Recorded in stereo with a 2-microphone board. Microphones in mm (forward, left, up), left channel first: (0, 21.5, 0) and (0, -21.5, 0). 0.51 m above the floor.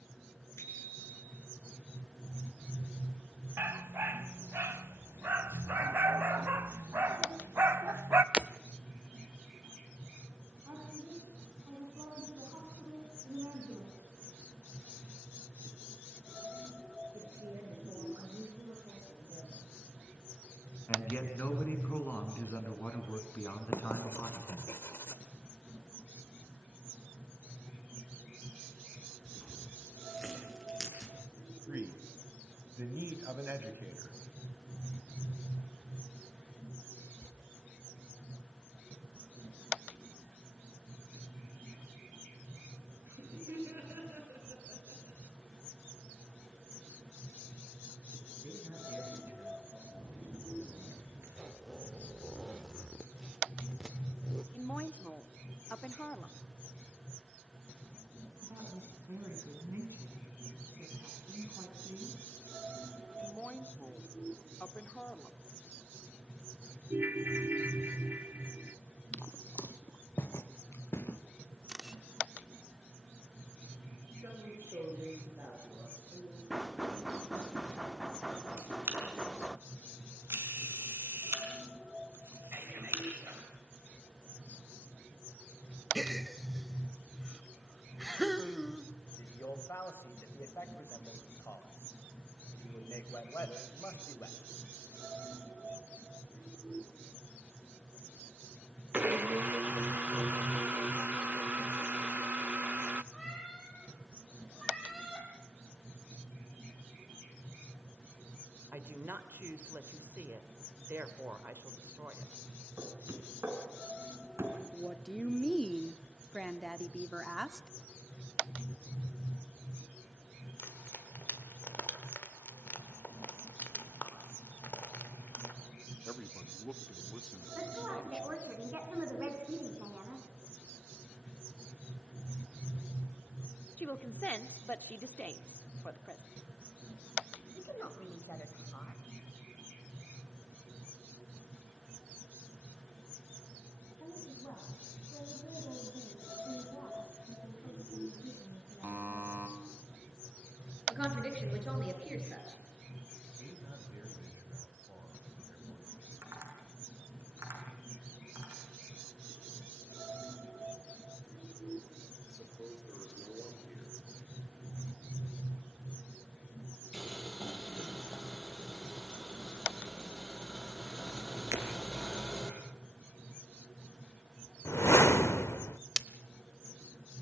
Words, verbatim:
And yet nobody prolonged his underwater work beyond the time allotted him. Three, the need of an educator. Up in Harlem. That was very good news. Didn't quite see. Moyne's home, up in Harlem. Shall we go read that one? Fallacy that the effect resembles the cause. If you would make wet weather, it must be wet. I do not choose to let you see it, therefore I shall destroy it. What do you mean? Granddaddy Beaver asked. Everybody looked and listened. Let's go out to the orchard and get some of the red seeds, Diana. She will consent, but she disdains for the present. We cannot bring each other to heart. And this is well. There is very old days that seem glad we can focus on increasing this land. A contradiction which only appears such.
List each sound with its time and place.
0.6 s a bicycle bell: 85° left, 5.5 m
3.6 s a dog barking: 60° right (ahead or behind), 0.7 m
8.3 s breaking glass: 25° right (ahead or behind), 0.5 m
10.7 s a woman speaking: 70° right (ahead or behind), 5.5 m
17.1 s a woman speaking: 75° right (ahead or behind), 9 m
20.9 s a man speaking: 45° left (ahead or behind), 5 m
23.7 s writing: 55° left (ahead or behind), 1.8 m
29.2 s tearing paper: centre (ahead or behind), 7.5 m
31.7 s a man speaking: 40° right (ahead or behind), 2.5 m
37.2 s tearing paper: 70° left (ahead or behind), 6.5 m
43.1 s laughter: 60° right (ahead or behind), 9 m
48.4 s a man speaking: 45° right (ahead or behind), 9.5 m
49.9 s a bell: 75° right (ahead or behind), 9.5 m
51.4 s a zipper: 15° right (ahead or behind), 1.1 m
54.5 s a woman speaking: 30° left (ahead or behind), 0.8 m
58.4 s a woman speaking: 70° right (ahead or behind), 5.5 m
63.2 s a woman speaking: 30° left (ahead or behind), 1.4 m
66.9 s a ringtone: 45° right (ahead or behind), 0.6 m
69.1 s footsteps: 30° left (ahead or behind), 0.7 m; by 71.2 s 65° left (ahead or behind), 2.5 m
71.7 s a camera shutter: 15° right (ahead or behind), 1.4 m
74.2 s a woman speaking: 65° right (ahead or behind), 9 m
76.5 s knocking: 5° left (ahead or behind), 0.5 m
78.6 s a camera shutter: 60° right (ahead or behind), 4.5 m
82.4 s whispering: 50° right (ahead or behind), 2.5 m
86.0 s a gasp: centre (ahead or behind), 1.0 m
89.1 s a man speaking: 65° left (ahead or behind), 3 m
98.9 s a blender: 35° right (ahead or behind), 0.6 m
103.1 s a cat meowing: 10° right (ahead or behind), 5.5 m
108.7 s a woman speaking: 50° right (ahead or behind), 1.5 m
112.8 s knocking: 75° right (ahead or behind), 5.5 m
114.7 s a woman speaking: 10° left (ahead or behind), 0.8 m
120.6 s frying: 45° left (ahead or behind), 2 m
126.0 s a man speaking: 20° left (ahead or behind), 0.8 m
127.5 s a woman speaking: 45° right (ahead or behind), 4.5 m
133.8 s a woman speaking: 35° left (ahead or behind), 1.1 m
137.5 s a woman speaking: 45° left (ahead or behind), 2.5 m
144.0 s a woman speaking: 65° left (ahead or behind), 4.5 m
148.8 s a buzzer: 45° right (ahead or behind), 3.5 m
150.9 s a woman speaking: 20° right (ahead or behind), 8 m
153.4 s a man speaking: 70° right (ahead or behind), 3.5 m
156.2 s tapping: 80° right, 5.5 m
162.3 s a man speaking: 5° left (ahead or behind), 10 m
166.9 s boiling: 5° right (ahead or behind), 5 m
171.5 s breaking glass: 75° right (ahead or behind), 3.5 m
174.7 s a whoosh: 75° left (ahead or behind), 0.6 m
176.0 s breaking glass: 15° left (ahead or behind), 1.0 m